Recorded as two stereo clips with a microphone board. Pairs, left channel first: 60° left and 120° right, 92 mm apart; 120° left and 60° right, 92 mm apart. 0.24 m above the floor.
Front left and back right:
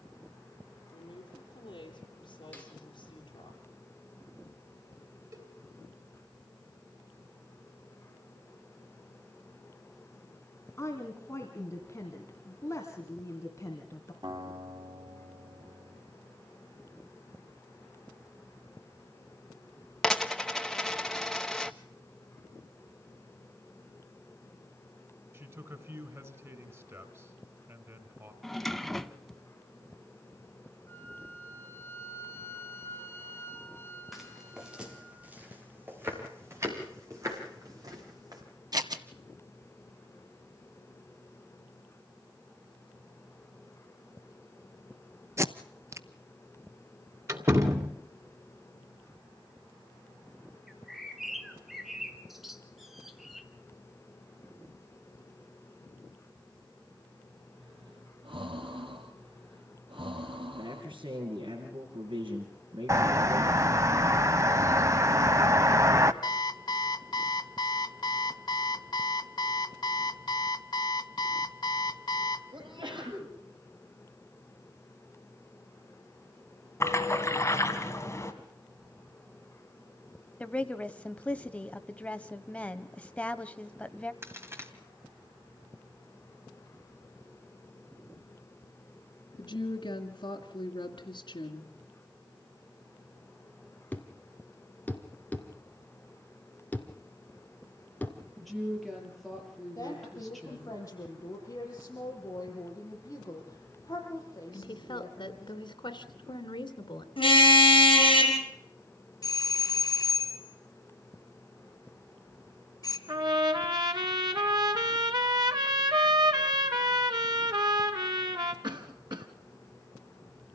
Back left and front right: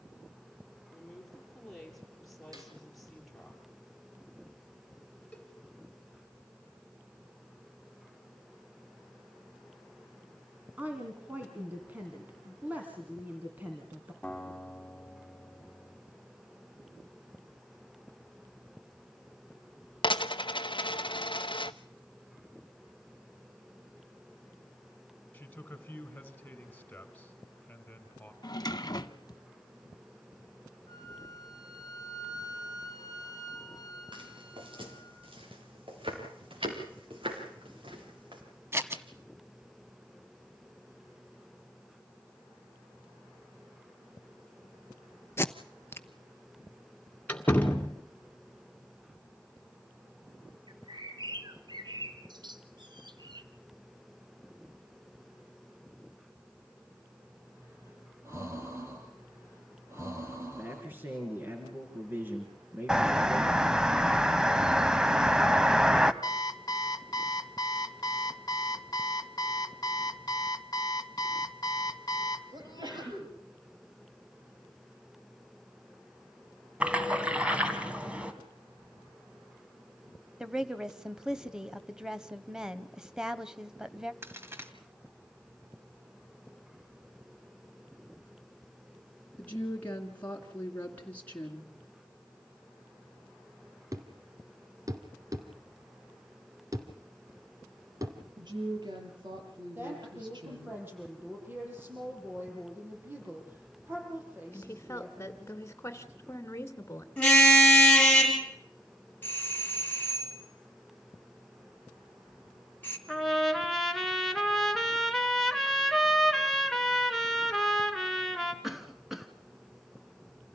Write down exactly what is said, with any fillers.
Remove the fillets from slices of sea trout. I am quite independent, blessedly independent of the... She took a few hesitating steps and then paused. Saying the applicable provisions may The rigorous simplicity of the dress of men establishes but very The Jew again thoughtfully rubbed his chin. The Jew again thoughtfully then rubbed his chin. Then at the French window appeared a small boy holding a bugle, purple faced. He felt that though his questions were unreasonable.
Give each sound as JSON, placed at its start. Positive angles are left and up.
{"t": 0.9, "sound": "a woman speaking", "azimuth_deg": 35, "distance_m": 6.5}
{"t": 2.5, "sound": "a snare drum", "azimuth_deg": -15, "distance_m": 3.5}
{"t": 5.3, "sound": "a cowbell", "azimuth_deg": -165, "distance_m": 3.0}
{"t": 10.8, "sound": "a woman speaking", "azimuth_deg": 10, "distance_m": 2.5}
{"t": 14.2, "sound": "a guitar", "azimuth_deg": -160, "distance_m": 4.0}
{"t": 20.0, "sound": "a dropped coin", "azimuth_deg": 145, "distance_m": 0.8}
{"t": 25.3, "sound": "a man speaking", "azimuth_deg": -170, "distance_m": 2.5}
{"t": 28.4, "sound": "a drawer", "azimuth_deg": 145, "distance_m": 0.8}
{"t": 30.9, "sound": "a flute", "azimuth_deg": 110, "distance_m": 2.0}
{"t": 34.1, "sound": "footsteps", "azimuth_deg": -35, "distance_m": 5.5}
{"t": 38.7, "sound": "scissors", "azimuth_deg": -110, "distance_m": 1.4}
{"t": 45.4, "sound": "tape being pulled", "azimuth_deg": -175, "distance_m": 0.9}
{"t": 47.3, "sound": "a door slam", "azimuth_deg": -170, "distance_m": 2.0}
{"t": 50.7, "sound": "a bird", "azimuth_deg": -35, "distance_m": 1.5}
{"t": 57.6, "sound": "breathing", "azimuth_deg": -115, "distance_m": 2.5}
{"t": 60.6, "sound": "a man speaking", "azimuth_deg": -125, "distance_m": 3.5}
{"t": 62.9, "sound": "a bird", "azimuth_deg": -135, "distance_m": 0.9}
{"t": 66.2, "sound": "an alarm clock", "azimuth_deg": 85, "distance_m": 0.8}
{"t": 72.5, "sound": "a sneeze", "azimuth_deg": -95, "distance_m": 6.5}
{"t": 76.8, "sound": "a splash", "azimuth_deg": 15, "distance_m": 2.5}
{"t": 80.4, "sound": "a woman speaking", "azimuth_deg": 10, "distance_m": 1.1}
{"t": 84.2, "sound": "a crack", "azimuth_deg": -95, "distance_m": 1.7}
{"t": 89.4, "sound": "a woman speaking", "azimuth_deg": 55, "distance_m": 2.0}
{"t": 93.9, "sound": "a thud", "azimuth_deg": -10, "distance_m": 1.7}
{"t": 98.4, "sound": "a woman speaking", "azimuth_deg": -30, "distance_m": 6.5}
{"t": 99.8, "sound": "a woman speaking", "azimuth_deg": 5, "distance_m": 7.0}
{"t": 104.5, "sound": "a woman speaking", "azimuth_deg": 65, "distance_m": 2.5}
{"t": 107.2, "sound": "a car horn", "azimuth_deg": 45, "distance_m": 5.5}
{"t": 109.2, "sound": "a doorbell", "azimuth_deg": 65, "distance_m": 2.0}
{"t": 113.1, "sound": "a trumpet", "azimuth_deg": -150, "distance_m": 1.8}
{"t": 118.6, "sound": "a cough", "azimuth_deg": -145, "distance_m": 2.5}